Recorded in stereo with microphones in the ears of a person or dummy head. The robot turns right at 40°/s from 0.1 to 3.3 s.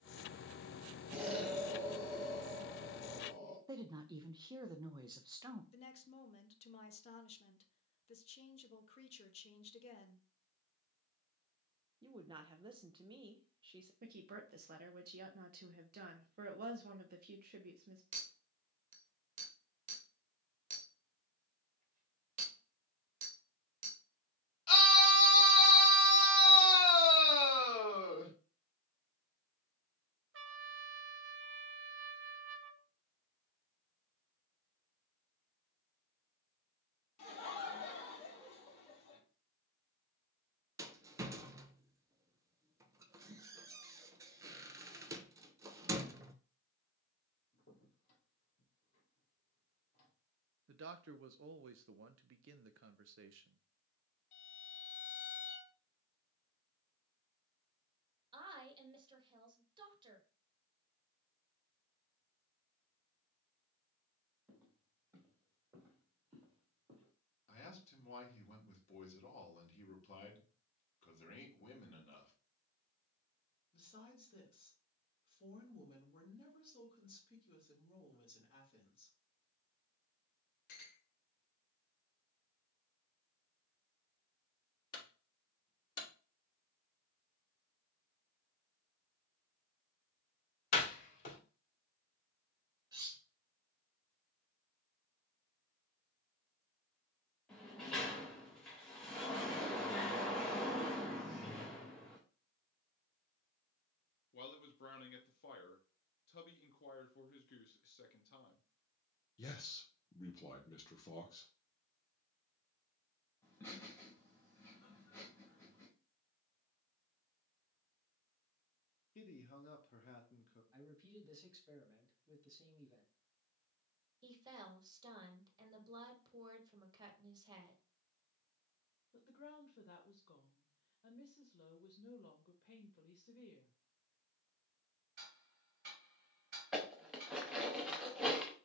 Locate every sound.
1.1 s an explosion: 20° right, 1.8 m; by 3.6 s 70° left, 1.8 m
3.7 s a woman speaking: 20° right (ahead or behind), 0.6 m
5.7 s a woman speaking: 35° left (ahead or behind), 0.8 m
12.0 s a woman speaking: 20° right (ahead or behind), 0.6 m
14.0 s a woman speaking: 45° right (ahead or behind), 0.7 m
18.1 s a clink: 50° right (ahead or behind), 1.1 m
24.7 s a scream: 30° left (ahead or behind), 2.5 m
30.3 s a trumpet: 60° right (ahead or behind), 0.8 m
37.2 s laughter: 35° left (ahead or behind), 2 m
40.8 s a rattle: 15° right (ahead or behind), 0.6 m
47.5 s a crack: 45° left (ahead or behind), 2.5 m
50.7 s a man speaking: 60° right (ahead or behind), 0.5 m
54.3 s a violin: 45° left (ahead or behind), 1.4 m
58.3 s a woman speaking: 30° right (ahead or behind), 1.2 m
64.5 s footsteps: 5° right (ahead or behind), 3 m; by 67.1 s 35° right (ahead or behind), 2.5 m
67.5 s a man speaking: 40° left (ahead or behind), 1.9 m
73.7 s a woman speaking: 35° left (ahead or behind), 2.5 m
80.7 s a clink: 50° left (ahead or behind), 1.7 m
84.9 s a clunk: 25° left (ahead or behind), 2.5 m
90.7 s a door slam: 45° left (ahead or behind), 2.5 m
92.9 s cutlery clinking: 20° right (ahead or behind), 0.9 m
97.5 s a sliding door: 5° left (ahead or behind), 1.5 m
104.3 s a man speaking: 55° left (ahead or behind), 0.9 m
109.4 s a man speaking: 20° left (ahead or behind), 0.6 m
113.4 s laughter: 15° left (ahead or behind), 1.3 m
119.2 s a man speaking: 40° left (ahead or behind), 0.8 m
120.7 s a man speaking: 15° right (ahead or behind), 1.7 m
124.2 s a woman speaking: 25° right (ahead or behind), 1.4 m
129.1 s a woman speaking: 55° left (ahead or behind), 0.9 m
135.2 s ticking: 55° right (ahead or behind), 2 m
136.7 s dishes clattering: centre (ahead or behind), 0.9 m